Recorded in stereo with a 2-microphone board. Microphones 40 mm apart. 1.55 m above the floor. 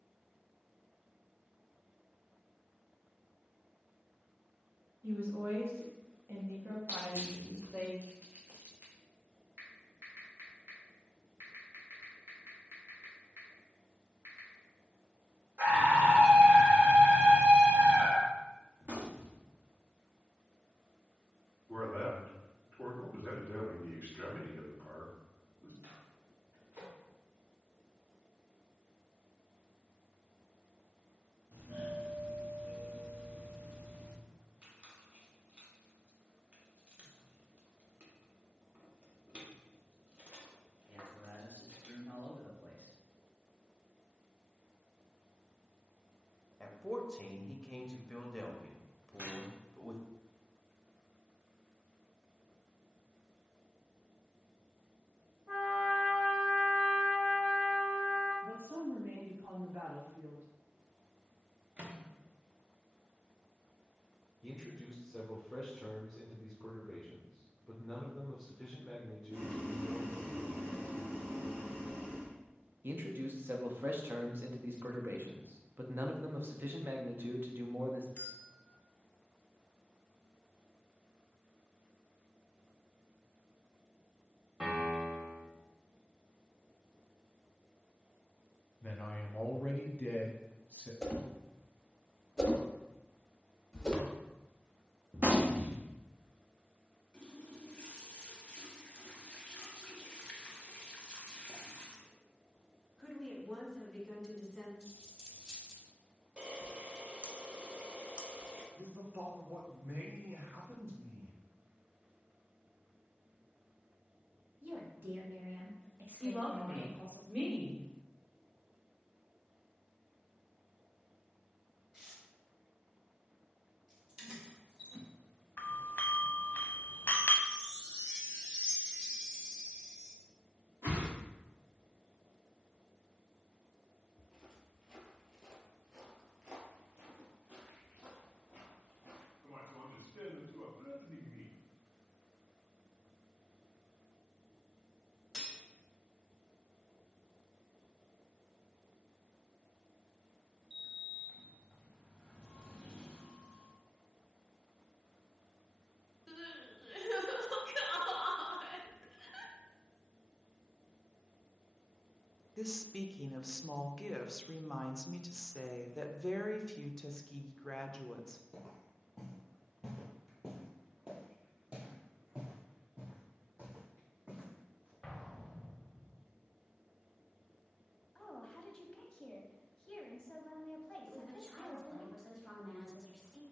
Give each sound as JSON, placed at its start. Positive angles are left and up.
{"t": 5.0, "sound": "a woman speaking", "side_deg": -60, "distance_m": 1.2}
{"t": 6.9, "sound": "crushing", "side_deg": -60, "distance_m": 1.0}
{"t": 9.6, "sound": "typing on a keyboard", "side_deg": -70, "distance_m": 1.6}
{"t": 15.6, "sound": "a scream", "side_deg": -55, "distance_m": 1.6}
{"t": 18.8, "sound": "a gunshot", "side_deg": -50, "distance_m": 1.3}
{"t": 21.7, "sound": "a man speaking", "side_deg": -35, "distance_m": 2.0}
{"t": 25.8, "sound": "a microwave", "side_deg": -75, "distance_m": 2.5}
{"t": 31.5, "sound": "a doorbell", "side_deg": -45, "distance_m": 1.0}
{"t": 34.6, "sound": "a squeak", "side_deg": -30, "distance_m": 0.9}
{"t": 40.9, "sound": "a man speaking", "side_deg": -45, "distance_m": 1.5}
{"t": 46.6, "sound": "a man speaking", "side_deg": 15, "distance_m": 0.9}
{"t": 49.1, "sound": "dripping", "side_deg": -45, "distance_m": 2.0}
{"t": 55.5, "sound": "a trumpet", "side_deg": -45, "distance_m": 1.7}
{"t": 58.4, "sound": "a woman speaking", "side_deg": -85, "distance_m": 2.0}
{"t": 61.8, "sound": "a microwave", "side_deg": -35, "distance_m": 0.8}
{"t": 64.4, "sound": "a man speaking", "side_deg": 0, "distance_m": 0.9}
{"t": 69.3, "sound": "boiling", "side_deg": -85, "distance_m": 2.0}
{"t": 72.8, "sound": "a man speaking", "side_deg": -60, "distance_m": 0.7}
{"t": 78.2, "sound": "a bell", "side_deg": 30, "distance_m": 0.8}
{"t": 84.6, "sound": "a piano", "side_deg": -20, "distance_m": 1.7}
{"t": 88.8, "sound": "a man speaking", "side_deg": 30, "distance_m": 0.9}
{"t": 91.0, "sound": "a whoosh", "side_deg": 10, "distance_m": 1.1}
{"t": 95.1, "sound": "a gunshot", "side_deg": -50, "distance_m": 1.0}
{"t": 97.1, "sound": "a running tap", "side_deg": 25, "distance_m": 0.9}
{"t": 103.0, "sound": "a woman speaking", "side_deg": 10, "distance_m": 1.7}
{"t": 104.8, "sound": "a dropped coin", "side_deg": -15, "distance_m": 1.7}
{"t": 106.4, "sound": "a camera shutter", "side_deg": -25, "distance_m": 0.7}
{"t": 108.8, "sound": "a man speaking", "side_deg": -85, "distance_m": 1.5}
{"t": 114.6, "sound": "a woman speaking", "side_deg": -55, "distance_m": 1.4}
{"t": 116.2, "sound": "a woman speaking", "side_deg": -25, "distance_m": 2.0}
{"t": 121.9, "sound": "tearing paper", "side_deg": -15, "distance_m": 2.0}
{"t": 124.1, "sound": "keys jangling", "side_deg": -25, "distance_m": 1.1}
{"t": 125.6, "sound": "a doorbell", "side_deg": 50, "distance_m": 0.6}
{"t": 127.5, "sound": "a chime", "side_deg": -35, "distance_m": 1.4}
{"t": 130.8, "sound": "a whoosh", "side_deg": -85, "distance_m": 2.5}
{"t": 134.2, "sound": "footsteps", "side_deg": 15, "distance_m": 1.8}
{"t": 139.4, "sound": "a man speaking", "side_deg": -45, "distance_m": 1.9}
{"t": 145.3, "sound": "cutlery clinking", "side_deg": -20, "distance_m": 0.9}
{"t": 150.7, "sound": "a sliding door", "side_deg": 20, "distance_m": 1.0}
{"t": 156.3, "sound": "crying", "side_deg": -5, "distance_m": 0.9}
{"t": 162.6, "sound": "a woman speaking", "side_deg": 10, "distance_m": 0.6}
{"t": 168.5, "sound": "footsteps", "side_deg": 10, "distance_m": 1.8}
{"t": 175.0, "sound": "an explosion", "side_deg": 15, "distance_m": 1.0}
{"t": 178.2, "sound": "a woman speaking", "side_deg": 20, "distance_m": 1.0}
{"t": 181.0, "sound": "a woman speaking", "side_deg": -5, "distance_m": 1.3}